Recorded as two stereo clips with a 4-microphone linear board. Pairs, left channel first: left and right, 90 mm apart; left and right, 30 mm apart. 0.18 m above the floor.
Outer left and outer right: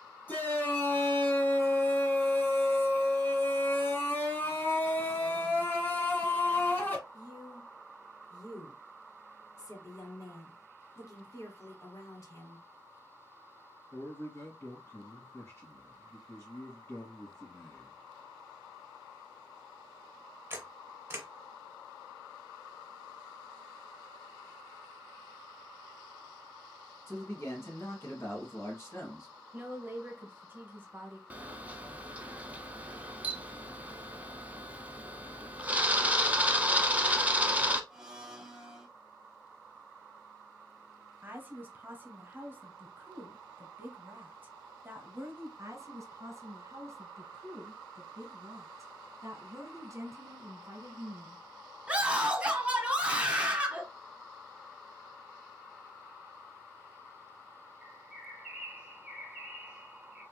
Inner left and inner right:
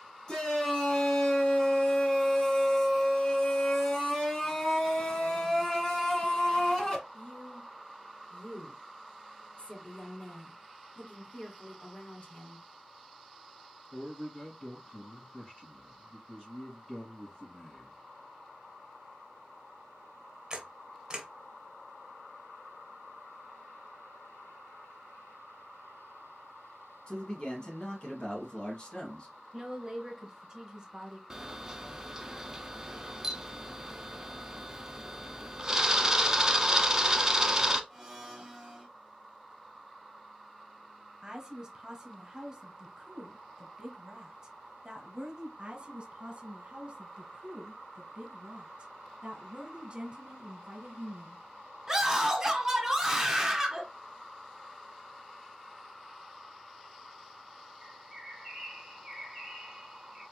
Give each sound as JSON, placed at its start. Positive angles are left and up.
{"t": 0.3, "sound": "a shout", "side_deg": 25, "distance_m": 1.6}
{"t": 7.1, "sound": "a woman speaking", "side_deg": 40, "distance_m": 1.6}
{"t": 13.9, "sound": "a man speaking", "side_deg": 35, "distance_m": 2.5}
{"t": 20.5, "sound": "a camera shutter", "side_deg": -30, "distance_m": 1.2}
{"t": 27.1, "sound": "a man speaking", "side_deg": 30, "distance_m": 1.2}
{"t": 29.5, "sound": "a woman speaking", "side_deg": -25, "distance_m": 1.2}
{"t": 31.3, "sound": "a camera shutter", "side_deg": -20, "distance_m": 0.7}
{"t": 37.9, "sound": "a blender", "side_deg": -5, "distance_m": 1.4}
{"t": 41.2, "sound": "a woman speaking", "side_deg": -25, "distance_m": 1.3}
{"t": 45.6, "sound": "a woman speaking", "side_deg": -40, "distance_m": 1.3}
{"t": 51.9, "sound": "a scream", "side_deg": -15, "distance_m": 1.1}
{"t": 57.8, "sound": "a bird", "side_deg": -15, "distance_m": 1.2}